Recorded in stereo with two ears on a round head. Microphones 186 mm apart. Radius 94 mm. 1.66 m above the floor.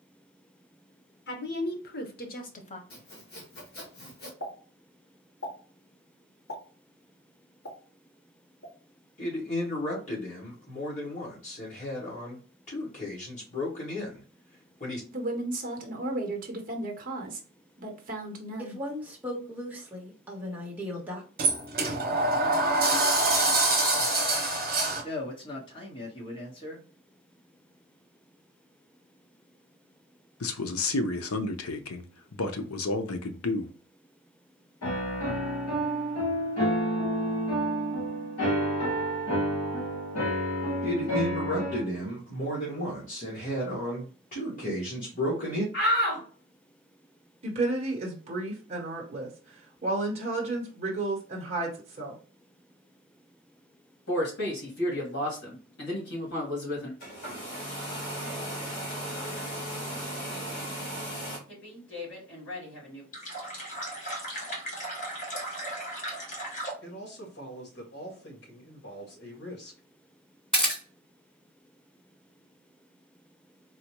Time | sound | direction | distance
1.3 | a woman speaking | 50° left (ahead or behind) | 1.0 m
2.9 | sawing | 50° left (ahead or behind) | 1.6 m
4.4 | a pop | 55° left (ahead or behind) | 2.5 m
9.2 | a man speaking | 35° left (ahead or behind) | 1.8 m
15.1 | a woman speaking | 40° right (ahead or behind) | 1.0 m
18.6 | a woman speaking | 10° right (ahead or behind) | 1.0 m
21.4 | a sliding door | 45° right (ahead or behind) | 0.7 m
25.0 | a man speaking | 25° left (ahead or behind) | 1.2 m
30.4 | a man speaking | 75° left (ahead or behind) | 0.6 m
34.8 | a piano | 70° left (ahead or behind) | 2 m
40.8 | a man speaking | 40° left (ahead or behind) | 1.3 m
45.7 | a shout | 50° left (ahead or behind) | 1.6 m
47.4 | a woman speaking | 30° right (ahead or behind) | 1.1 m
54.1 | a man speaking | 55° left (ahead or behind) | 2.5 m
57.0 | a hair dryer | 45° left (ahead or behind) | 2.0 m
61.5 | a woman speaking | 60° left (ahead or behind) | 2.5 m
63.1 | a running tap | 40° left (ahead or behind) | 1.2 m
66.8 | a man speaking | 55° left (ahead or behind) | 1.9 m
70.5 | a camera shutter | 5° left (ahead or behind) | 1.8 m